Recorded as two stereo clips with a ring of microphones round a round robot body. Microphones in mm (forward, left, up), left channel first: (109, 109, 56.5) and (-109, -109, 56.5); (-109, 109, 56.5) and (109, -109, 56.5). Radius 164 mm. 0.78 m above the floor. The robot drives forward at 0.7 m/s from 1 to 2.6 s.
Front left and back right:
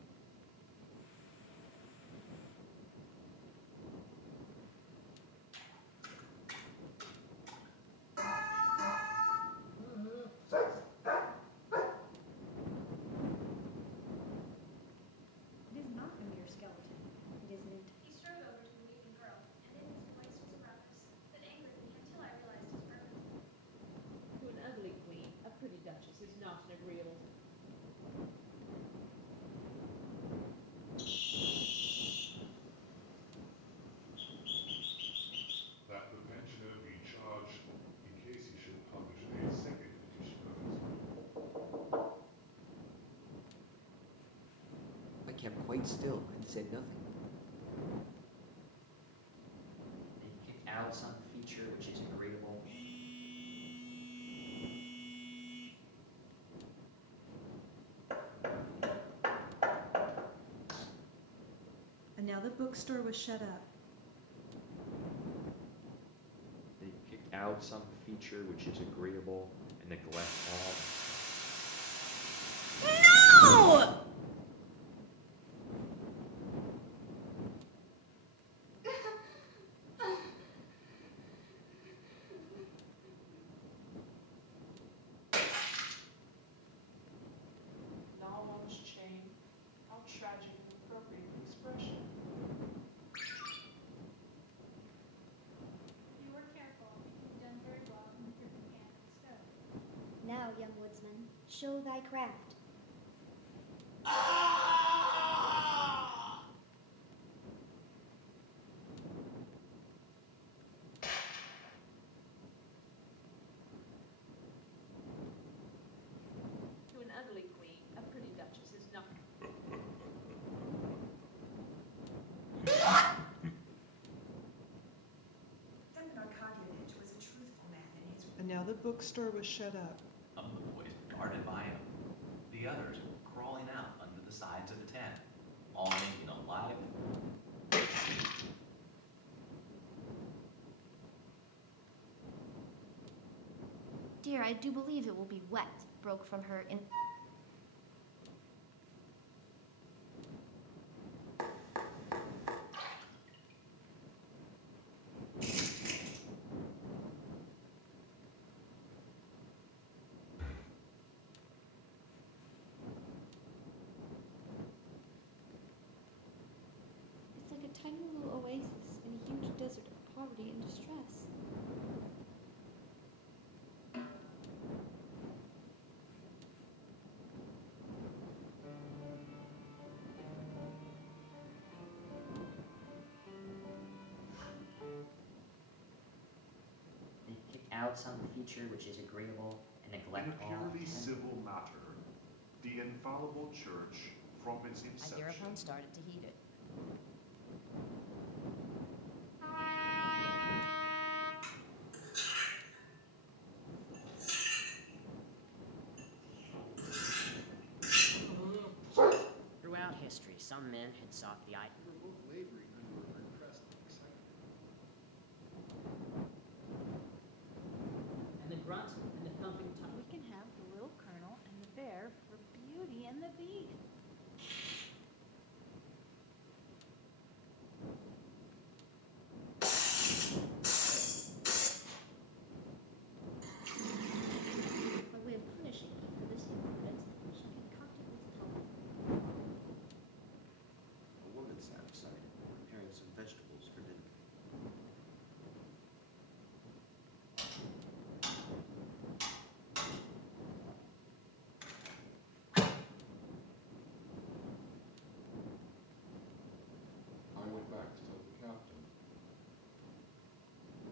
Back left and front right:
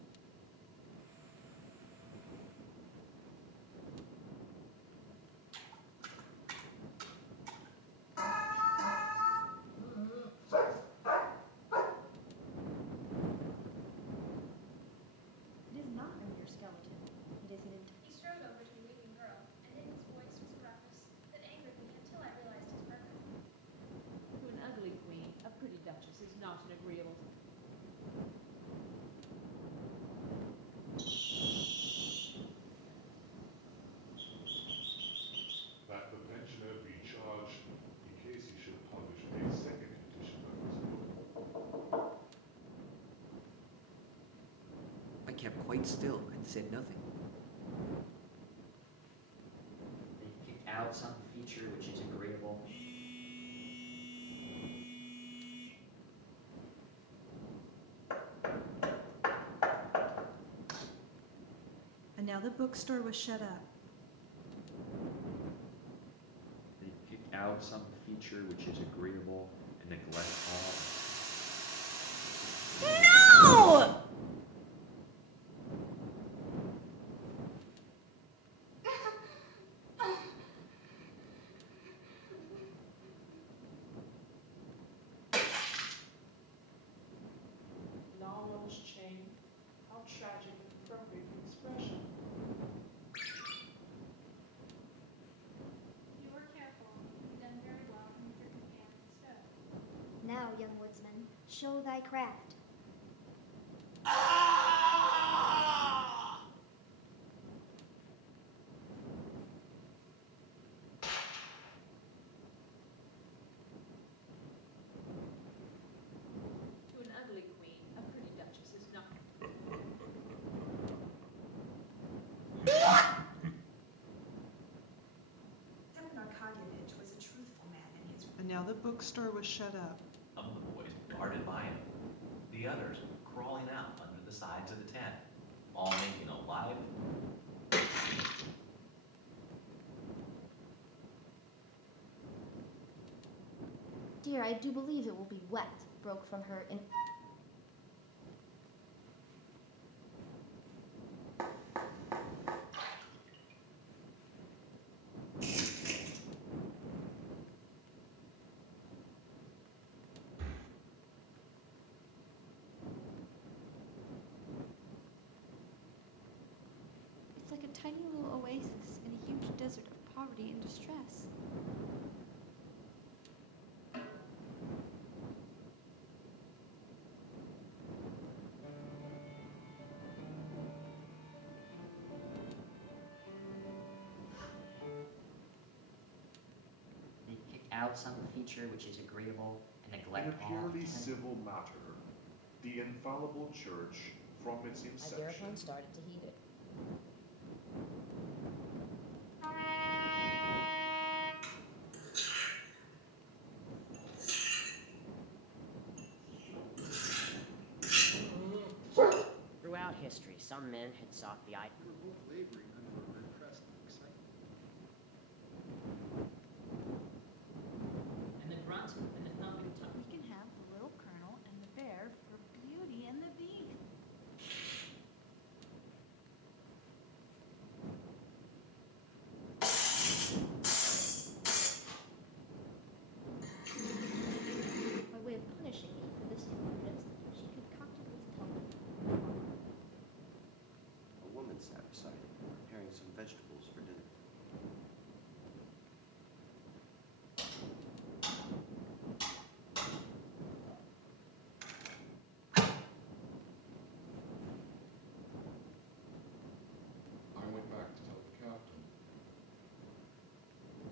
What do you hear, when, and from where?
5.5 s footsteps: 70° right, 1.3 m; by 7.8 s 80° right, 2.5 m
8.2 s an alarm: straight behind, 2.5 m
9.8 s a dog barking: 110° left, 2 m
15.7 s a woman speaking: 10° left, 1.1 m
18.0 s a woman speaking: 110° right, 5 m
24.4 s a woman speaking: 75° right, 0.7 m
26.2 s whispering: 165° right, 1.9 m
31.0 s a bird: 30° left, 0.6 m
35.9 s a man speaking: 110° right, 4.5 m
41.2 s knocking: 155° left, 2.5 m
45.3 s a man speaking: 65° right, 0.7 m
50.2 s a man speaking: 140° right, 2.5 m
52.6 s a phone buzzing: 130° left, 3.5 m
58.1 s hammering: 160° left, 1.3 m
60.7 s writing: 65° right, 3 m
62.2 s a woman speaking: 85° right, 0.6 m
66.8 s a man speaking: 135° left, 0.6 m
70.1 s a hiss: 125° right, 2.5 m
72.8 s a shout: 125° right, 0.6 m
78.8 s a gasp: 75° right, 1.8 m
85.3 s a splash: 135° right, 1.7 m
88.1 s a woman speaking: 160° right, 3.5 m
93.1 s a ringtone: 125° left, 2 m
96.1 s a woman speaking: 95° right, 2 m
100.2 s a woman speaking: 155° left, 0.8 m
104.0 s a scream: 60° right, 2.5 m
111.0 s a gunshot: 105° left, 0.8 m
116.9 s a woman speaking: 130° left, 1.5 m
119.1 s laughter: 45° right, 1.0 m
122.7 s a shout: 115° right, 1.6 m
125.9 s a woman speaking: 95° right, 4 m
128.4 s a woman speaking: 110° left, 0.6 m
130.4 s a man speaking: 175° left, 2.5 m
135.8 s a dropped coin: 150° right, 2 m
137.7 s a splash: 95° left, 0.9 m
144.2 s a woman speaking: 150° right, 0.5 m
146.9 s a flute: 160° left, 2.5 m
151.4 s dripping: 125° right, 0.9 m
152.7 s a splash: 105° right, 1.6 m
155.4 s crumpling: 125° right, 1.9 m
160.4 s breathing: 45° right, 0.6 m
167.4 s a woman speaking: 65° right, 0.7 m
173.9 s a snare drum: 130° left, 4 m
178.6 s a piano: 140° left, 1.7 m
184.0 s a zipper: straight behind, 3.5 m
187.3 s a man speaking: 55° right, 1.8 m
190.2 s a man speaking: 160° right, 1.5 m
195.0 s a woman speaking: 60° left, 0.6 m
199.4 s a trumpet: 175° right, 1.1 m
201.4 s cutlery clinking: 115° right, 4.5 m
208.1 s a dog barking: 105° right, 0.6 m
209.6 s a man speaking: 130° right, 0.5 m
211.8 s a man speaking: 85° right, 1.2 m
218.4 s a man speaking: 55° right, 3 m
220.0 s a woman speaking: 140° left, 0.6 m
224.4 s a hiss: 105° right, 1.1 m
229.6 s breaking glass: 105° left, 1.4 m
231.8 s chopping: 175° right, 3.5 m
233.4 s a running tap: 165° right, 0.6 m
235.1 s a woman speaking: 130° right, 0.5 m
241.2 s a man speaking: 130° right, 1.2 m
247.4 s typing on a keyboard: 150° right, 4.5 m
251.6 s a rattle: 50° right, 1.8 m
257.4 s a man speaking: 60° right, 1.6 m